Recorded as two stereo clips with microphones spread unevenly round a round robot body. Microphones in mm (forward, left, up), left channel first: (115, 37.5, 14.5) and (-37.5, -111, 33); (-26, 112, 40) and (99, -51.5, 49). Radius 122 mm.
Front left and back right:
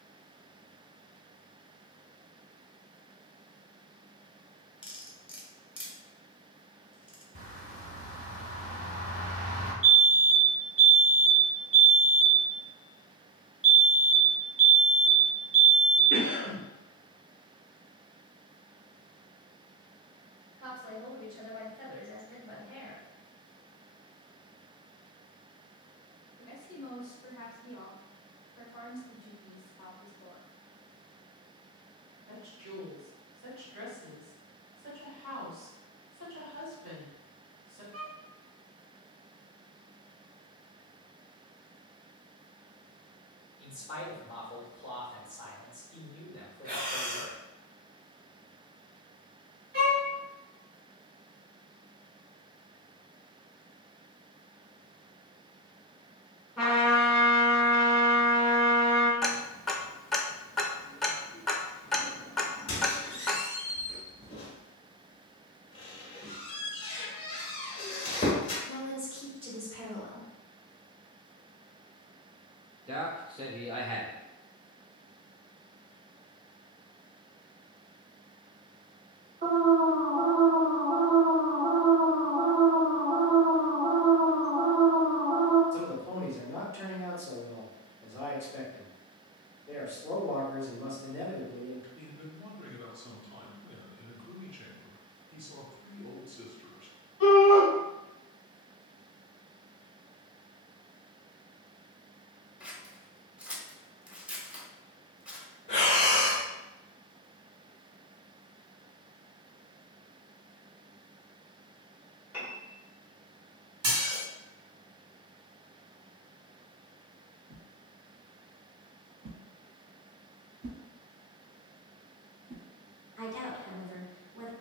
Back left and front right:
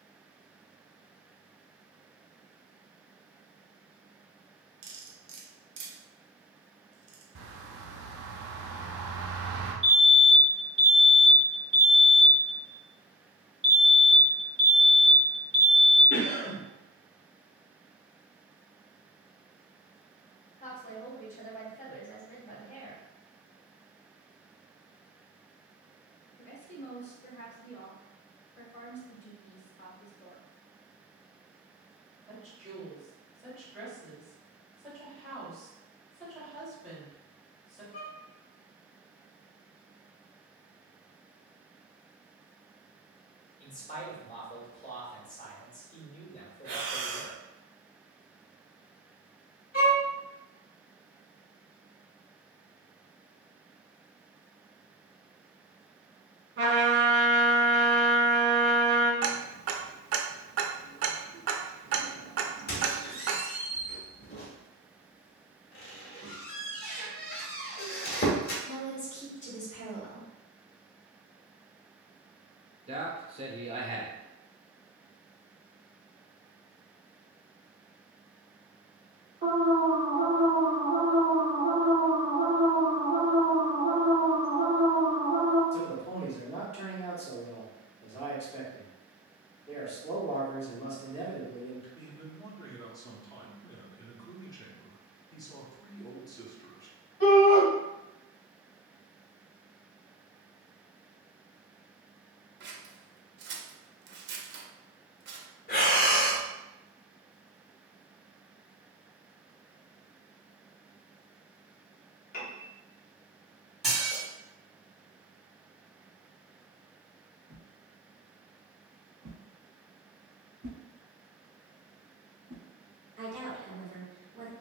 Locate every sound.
4.8 s cutlery clinking: 50° right, 0.9 m
7.3 s a bird: 80° right, 0.9 m
9.8 s a fire alarm: 40° right, 1.7 m
16.1 s a cough: 170° left, 1.1 m
20.6 s a woman speaking: 175° left, 1.7 m
26.4 s a woman speaking: 110° left, 1.1 m
32.3 s a woman speaking: 140° right, 1.9 m
37.9 s a violin: 175° right, 0.7 m
43.6 s a man speaking: 135° left, 1.7 m
46.6 s breathing: 85° right, 1.0 m
49.7 s a violin: 170° left, 1.7 m
56.6 s a trumpet: 45° right, 1.2 m
59.2 s ticking: 45° right, 0.5 m
62.7 s a squeak: 100° left, 1.0 m
68.7 s a woman speaking: 165° left, 1.3 m
72.9 s a man speaking: 85° right, 1.0 m
79.4 s an alarm: 105° right, 1.7 m
85.7 s a man speaking: 145° left, 1.4 m
92.0 s a man speaking: 175° left, 0.9 m
97.2 s a shout: 95° left, 1.5 m
102.6 s scissors: 50° right, 0.7 m
105.7 s breathing: 100° left, 0.8 m
112.3 s a piano: 140° left, 0.8 m
113.8 s dishes clattering: 140° right, 1.6 m
117.5 s a whoosh: 90° right, 0.6 m
123.2 s a woman speaking: 115° right, 1.8 m